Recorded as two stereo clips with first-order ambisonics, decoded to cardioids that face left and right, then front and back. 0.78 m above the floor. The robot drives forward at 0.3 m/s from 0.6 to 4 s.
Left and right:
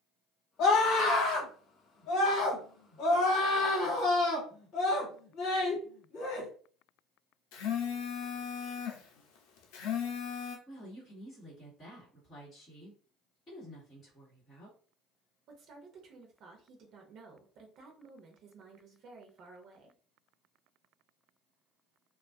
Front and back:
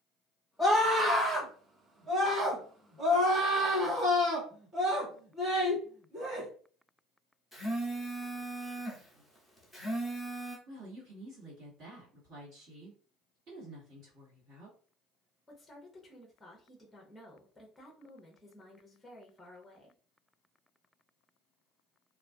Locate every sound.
0.6 s a scream: 80° left, 1.4 m; by 6.5 s 125° left, 1.6 m
7.5 s a phone buzzing: 95° left, 0.6 m
10.7 s a woman speaking: 160° left, 1.7 m
15.5 s a woman speaking: 80° right, 0.5 m